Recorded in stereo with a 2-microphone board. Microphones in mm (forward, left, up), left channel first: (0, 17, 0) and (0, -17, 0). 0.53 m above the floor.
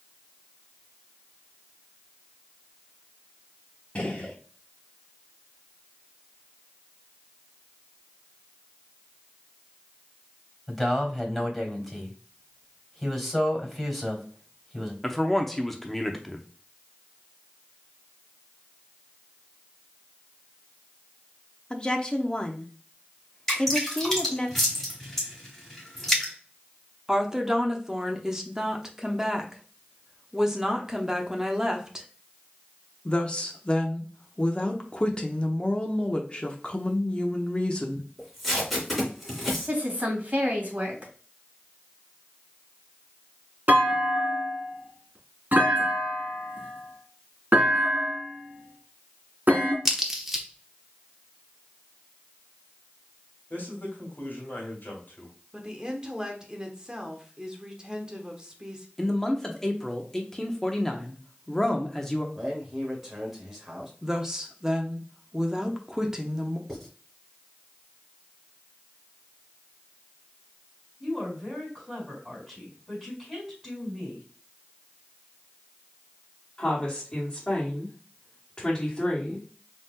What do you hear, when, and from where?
4.0 s a gunshot: 35° left (ahead or behind), 1.1 m
10.7 s a man speaking: centre (ahead or behind), 3 m
15.0 s a man speaking: 5° left (ahead or behind), 0.7 m
21.7 s a woman speaking: 25° left (ahead or behind), 0.7 m
23.5 s dripping: 5° left (ahead or behind), 3 m
27.1 s a woman speaking: 15° right (ahead or behind), 0.8 m
33.0 s a woman speaking: 30° left (ahead or behind), 0.8 m
38.2 s tape being pulled: 5° right (ahead or behind), 2.5 m
39.7 s a woman speaking: 40° right (ahead or behind), 2.5 m
43.7 s a clunk: 50° right (ahead or behind), 2 m
49.9 s a crack: 15° right (ahead or behind), 0.9 m
53.5 s a man speaking: 65° left (ahead or behind), 2 m
55.5 s a woman speaking: 20° right (ahead or behind), 1.0 m
59.0 s a man speaking: 10° left (ahead or behind), 0.9 m
62.4 s a man speaking: 10° right (ahead or behind), 1.7 m
64.0 s a woman speaking: 20° right (ahead or behind), 0.8 m
66.7 s writing: centre (ahead or behind), 3 m
71.0 s a woman speaking: 10° right (ahead or behind), 3 m
76.6 s a woman speaking: 20° left (ahead or behind), 1.4 m